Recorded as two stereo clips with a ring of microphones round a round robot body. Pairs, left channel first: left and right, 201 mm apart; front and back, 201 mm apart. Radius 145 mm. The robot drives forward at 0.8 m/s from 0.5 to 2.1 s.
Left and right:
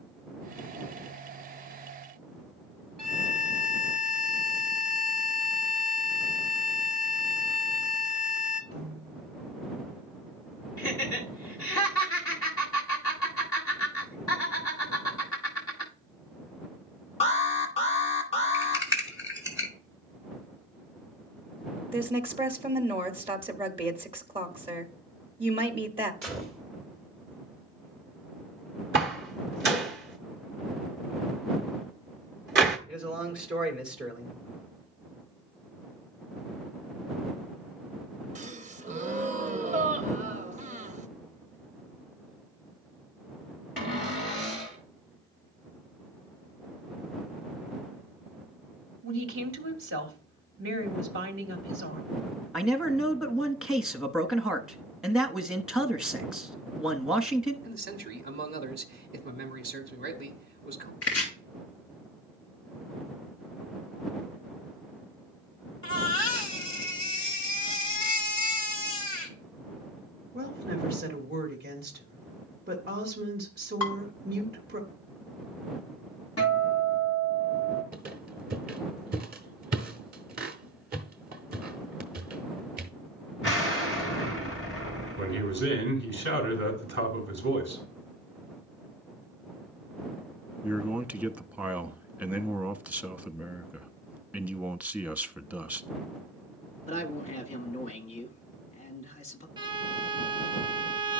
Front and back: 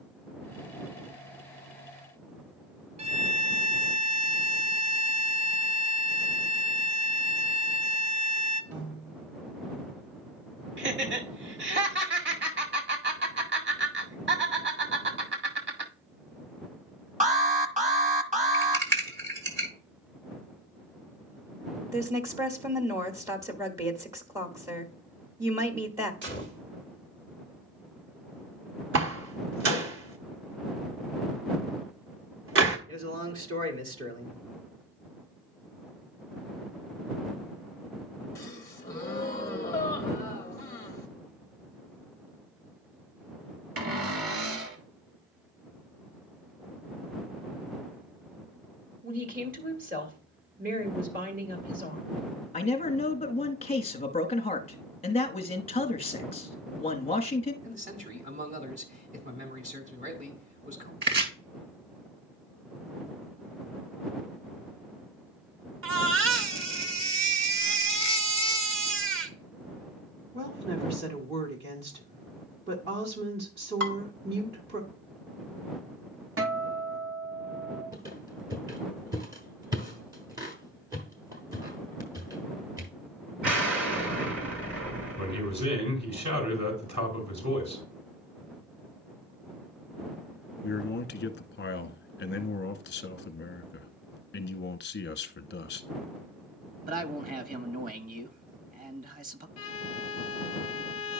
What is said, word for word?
There's an express from the north, stops at Rugby at six o'clock, sir. You might meet that. It was a long story, Miss Sterling. When he came to himself, Mary was binding up his arm. I never knowed but one case of a broken heart, and that was in t'other sex. One Washington. In the century, among others, if my memory serves me rightly, was... Ralph never said a word against him, but Osmond's sore, mute pro... When he was in, he shouted at the top of his voice. You're going to get the pile, and then we're off to South America, and you won't see us for dust. But I won't have him annoying you, and I suppose...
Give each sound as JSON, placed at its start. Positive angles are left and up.
{"t": 3.0, "sound": "a violin", "azimuth_deg": 180, "distance_m": 0.8}
{"t": 8.7, "sound": "a piano", "azimuth_deg": 150, "distance_m": 1.3}
{"t": 10.8, "sound": "laughter", "azimuth_deg": 165, "distance_m": 1.8}
{"t": 17.2, "sound": "an alarm", "azimuth_deg": 140, "distance_m": 1.2}
{"t": 18.5, "sound": "a rattle", "azimuth_deg": -165, "distance_m": 2.0}
{"t": 21.9, "sound": "a woman speaking", "azimuth_deg": -120, "distance_m": 1.2}
{"t": 26.2, "sound": "a gunshot", "azimuth_deg": -150, "distance_m": 1.9}
{"t": 28.9, "sound": "a door slam", "azimuth_deg": -140, "distance_m": 1.0}
{"t": 32.9, "sound": "a man speaking", "azimuth_deg": -150, "distance_m": 2.0}
{"t": 38.4, "sound": "a gasp", "azimuth_deg": -70, "distance_m": 0.8}
{"t": 43.8, "sound": "a cupboard door", "azimuth_deg": 180, "distance_m": 3.0}
{"t": 49.0, "sound": "a woman speaking", "azimuth_deg": -125, "distance_m": 1.7}
{"t": 52.5, "sound": "a man speaking", "azimuth_deg": -5, "distance_m": 1.0}
{"t": 57.6, "sound": "a man speaking", "azimuth_deg": -120, "distance_m": 1.8}
{"t": 61.0, "sound": "chopping", "azimuth_deg": 140, "distance_m": 1.9}
{"t": 65.8, "sound": "a baby crying", "azimuth_deg": 165, "distance_m": 1.1}
{"t": 70.3, "sound": "a woman speaking", "azimuth_deg": -140, "distance_m": 1.6}
{"t": 73.8, "sound": "dishes clattering", "azimuth_deg": -175, "distance_m": 2.5}
{"t": 76.4, "sound": "a guitar", "azimuth_deg": 160, "distance_m": 3.5}
{"t": 77.9, "sound": "a squeak", "azimuth_deg": -110, "distance_m": 0.7}
{"t": 83.4, "sound": "an explosion", "azimuth_deg": 180, "distance_m": 5.0}
{"t": 85.2, "sound": "a man speaking", "azimuth_deg": -135, "distance_m": 4.0}
{"t": 90.6, "sound": "a man speaking", "azimuth_deg": -10, "distance_m": 0.8}
{"t": 96.9, "sound": "a man speaking", "azimuth_deg": 145, "distance_m": 1.2}
{"t": 99.6, "sound": "a violin", "azimuth_deg": -20, "distance_m": 0.6}